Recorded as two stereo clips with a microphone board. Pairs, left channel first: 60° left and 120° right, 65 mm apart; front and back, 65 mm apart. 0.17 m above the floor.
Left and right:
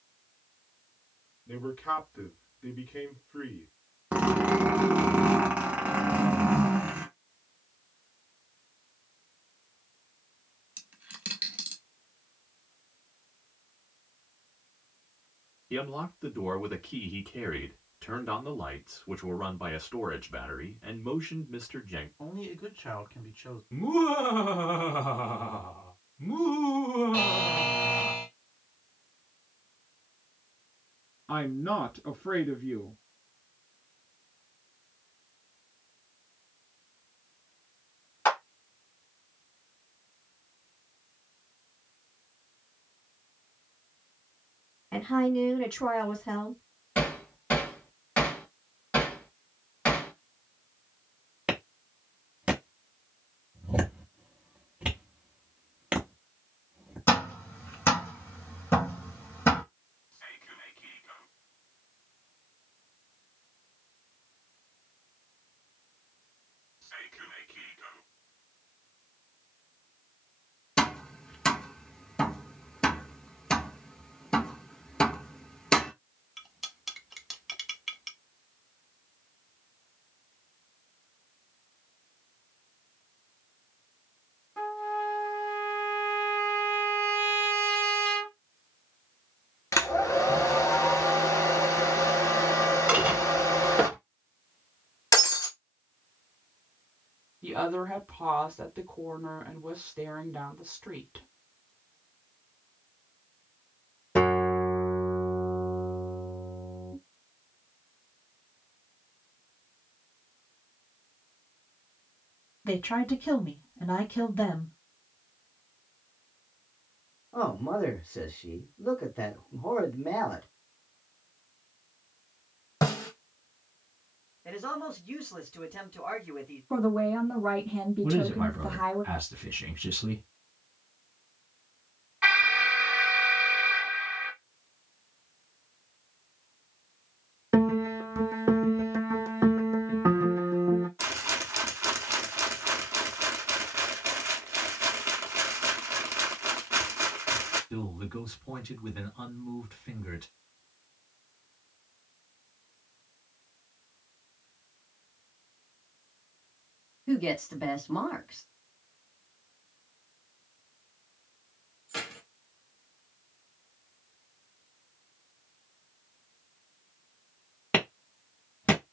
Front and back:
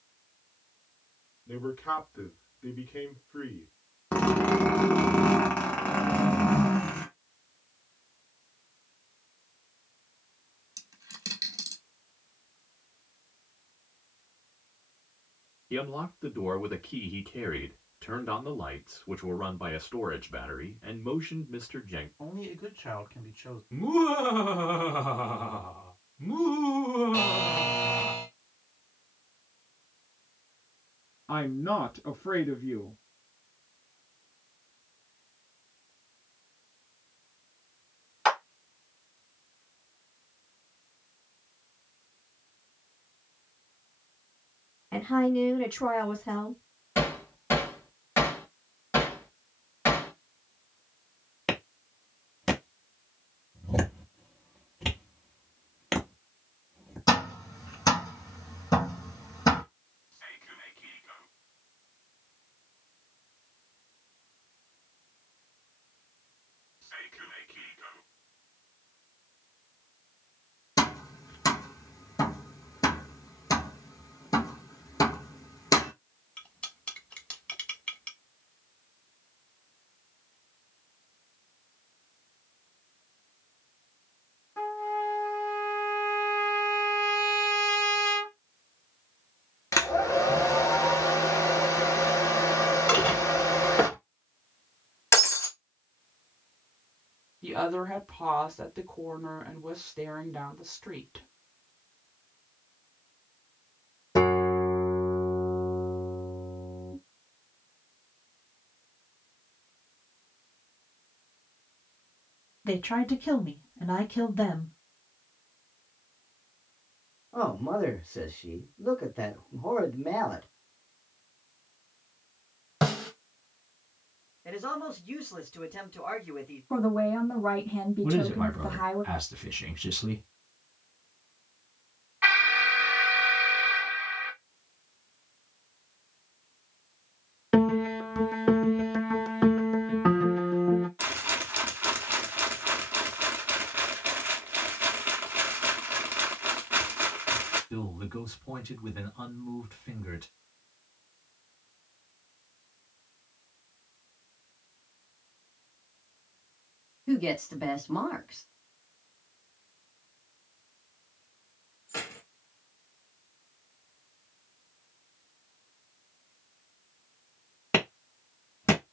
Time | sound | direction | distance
1.5 | a man speaking | 20° left | 1.6 m
4.1 | a zipper | 60° right | 0.9 m
10.8 | a dropped coin | 175° left | 0.6 m
15.7 | a man speaking | 20° right | 1.6 m
22.2 | a man speaking | 10° left | 1.9 m
23.7 | laughter | 50° left | 1.4 m
27.1 | a buzzer | 5° right | 1.8 m
31.3 | a woman speaking | 5° left | 2 m
38.2 | a clap | 85° left | 1.4 m
44.9 | a woman speaking | 15° left | 1.1 m
47.0 | hammering | 10° left | 1.4 m
51.5 | a clap | 85° right | 0.8 m
57.1 | tapping | 5° left | 1.5 m
60.1 | whispering | 35° left | 1.0 m
66.8 | whispering | 15° right | 1.6 m
70.8 | tapping | 20° right | 0.6 m
76.4 | cutlery clinking | 40° right | 0.6 m
84.6 | a trumpet | 10° right | 1.2 m
89.7 | a hair dryer | 25° left | 0.6 m
92.9 | dishes clattering | 60° right | 1.6 m
95.1 | breaking glass | 40° left | 1.0 m
97.4 | a woman speaking | 115° right | 1.1 m
104.2 | a guitar | 5° right | 1.4 m
112.7 | a woman speaking | 30° left | 1.5 m
117.3 | a man speaking | 50° left | 1.1 m
122.8 | a snare drum | 90° left | 1.0 m
124.5 | a man speaking | 20° left | 1.7 m
126.7 | a woman speaking | 30° right | 1.4 m
128.0 | a man speaking | 110° right | 1.2 m
132.2 | an alarm | 170° right | 1.7 m
137.5 | a piano | 85° right | 0.6 m
141.0 | a rattle | 135° right | 0.6 m
147.7 | a man speaking | 5° right | 1.7 m
157.1 | a woman speaking | 45° left | 1.0 m
161.9 | keys jangling | 25° right | 1.3 m
167.7 | a clap | 10° left | 1.1 m